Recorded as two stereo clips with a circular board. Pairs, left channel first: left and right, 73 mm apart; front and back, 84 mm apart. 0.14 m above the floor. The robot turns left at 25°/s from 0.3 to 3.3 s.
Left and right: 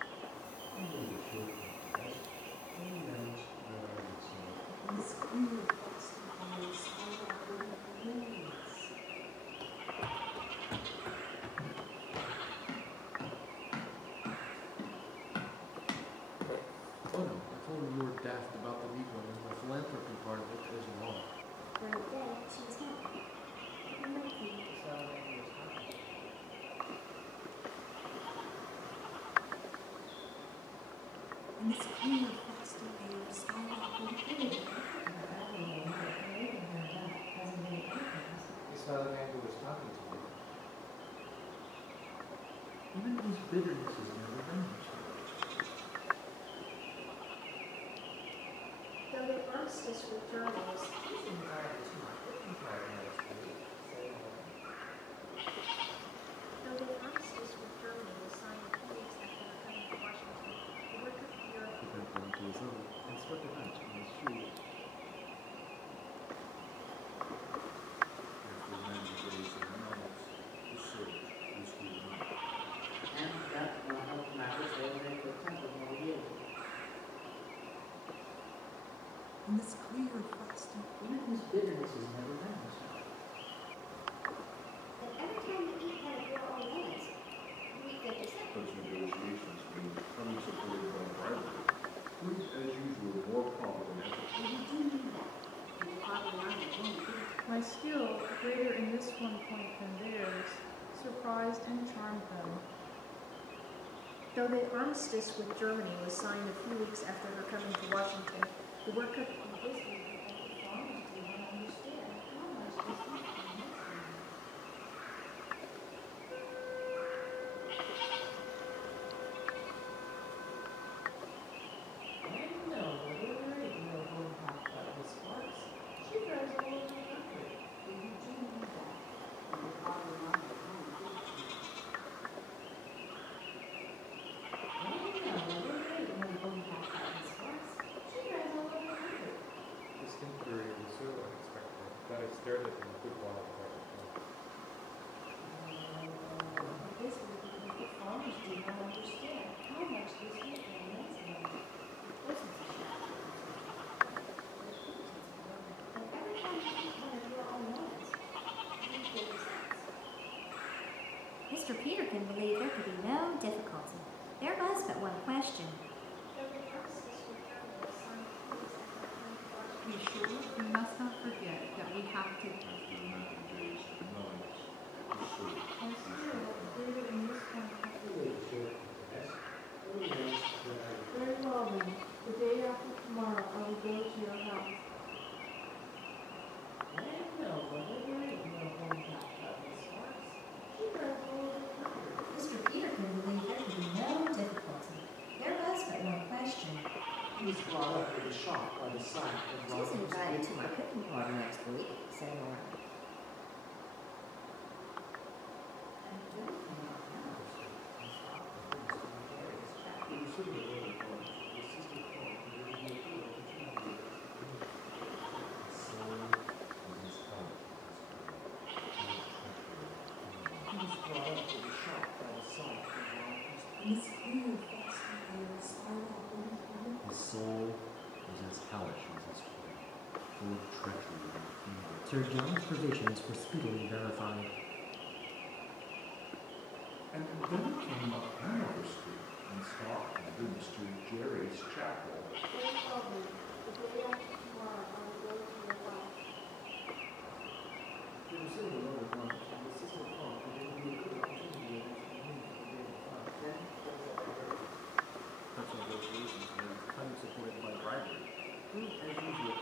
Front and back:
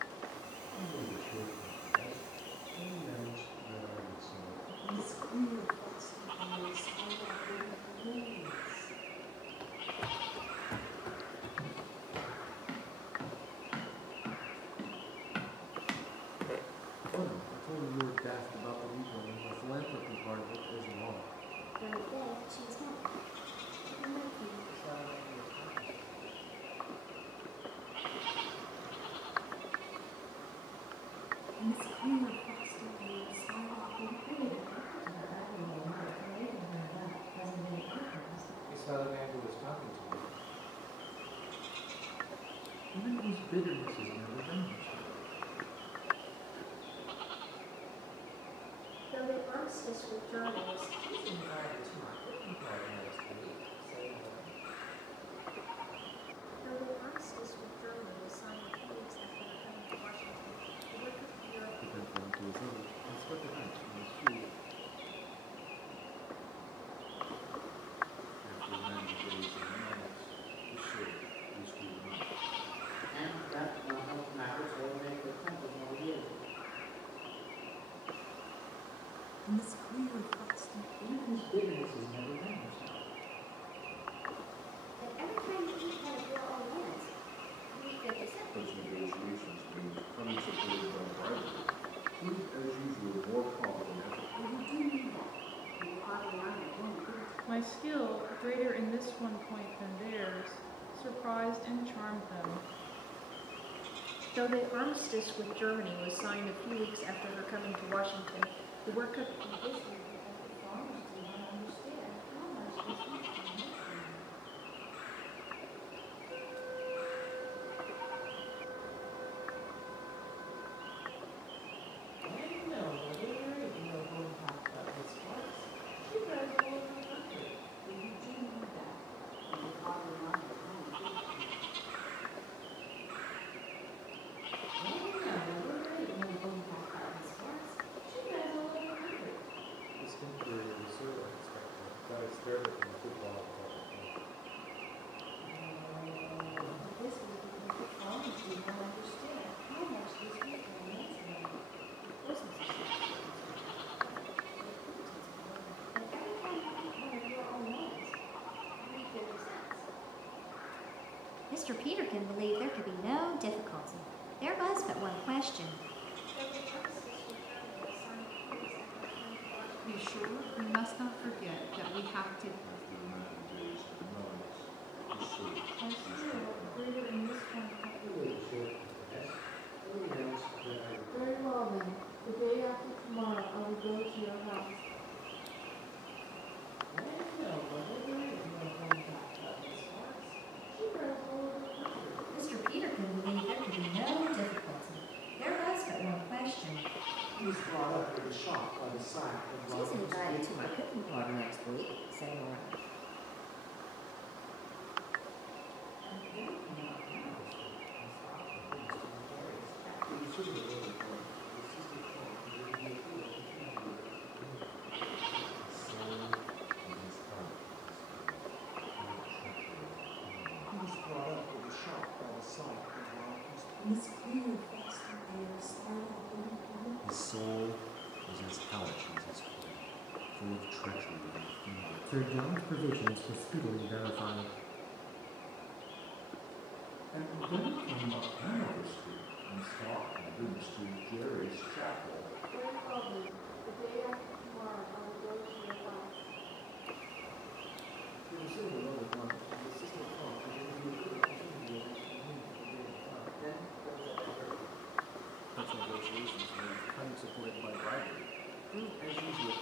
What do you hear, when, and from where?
0.8 s a man speaking: 70° right, 2.5 m; by 4.7 s 135° right, 2.5 m
4.8 s a woman speaking: 35° left, 4 m
9.6 s running footsteps: 105° right, 0.9 m; by 12.6 s 10° left, 1.7 m
11.6 s footsteps: 110° left, 3.5 m; by 17.3 s 60° left, 0.5 m
17.1 s a man speaking: 15° left, 1.5 m
21.8 s a woman speaking: 40° right, 2.5 m
24.7 s a man speaking: 15° right, 4.5 m
31.6 s a woman speaking: 160° right, 1.3 m
34.3 s a woman speaking: 30° left, 3 m
38.7 s a man speaking: 120° left, 3 m
42.9 s a man speaking: 50° left, 1.5 m
49.1 s a woman speaking: 70° left, 5 m
51.0 s a woman speaking: 20° right, 4.5 m
56.6 s a woman speaking: 20° left, 1.5 m
61.8 s a man speaking: 45° left, 1.1 m
68.4 s a man speaking: 120° left, 1.8 m
73.1 s a man speaking: 70° left, 6.5 m
79.5 s a woman speaking: 10° right, 1.2 m
81.0 s a man speaking: 55° right, 3 m
85.0 s a woman speaking: 120° left, 2.5 m
88.5 s a man speaking: 155° left, 1.9 m
94.4 s a woman speaking: 30° right, 1.6 m
97.5 s a woman speaking: 70° left, 1.4 m
104.4 s a woman speaking: 115° right, 1.4 m
109.4 s a woman speaking: 115° left, 5 m
116.3 s a flute: 150° left, 0.7 m
122.2 s a woman speaking: 75° left, 4.5 m
127.8 s a woman speaking: 70° left, 6.5 m
134.8 s a woman speaking: 35° left, 3.5 m
140.0 s a man speaking: 20° left, 2 m
145.4 s singing: 140° left, 3 m
146.8 s a woman speaking: 10° right, 4 m
152.0 s a woman speaking: 25° right, 3 m
155.9 s a woman speaking: 75° left, 3.5 m
161.5 s a woman speaking: 115° right, 1.2 m
166.3 s a woman speaking: 75° left, 6 m
169.8 s a woman speaking: 80° right, 1.6 m
172.6 s a man speaking: 25° right, 2.5 m
175.8 s a woman speaking: 100° left, 6 m
178.0 s a man speaking: 125° left, 4.5 m
181.1 s a woman speaking: 15° right, 2 m
186.9 s a woman speaking: 40° left, 3 m
192.3 s a woman speaking: 110° right, 3 m
197.4 s a man speaking: 5° right, 5 m
199.7 s a woman speaking: 50° right, 2 m
206.1 s a man speaking: 50° right, 3.5 m
210.1 s a man speaking: 50° left, 3.5 m
215.6 s a man speaking: 50° left, 5.5 m
220.7 s a man speaking: 145° left, 2 m
223.8 s a woman speaking: 145° left, 3 m
227.0 s a man speaking: 85° left, 1.5 m
232.1 s a man speaking: 15° left, 1.2 m
237.1 s a man speaking: straight ahead, 3 m
242.5 s a woman speaking: 105° left, 5.5 m
248.3 s a man speaking: 35° left, 4 m
253.4 s a man speaking: 75° left, 7 m
255.6 s a man speaking: 90° left, 1.4 m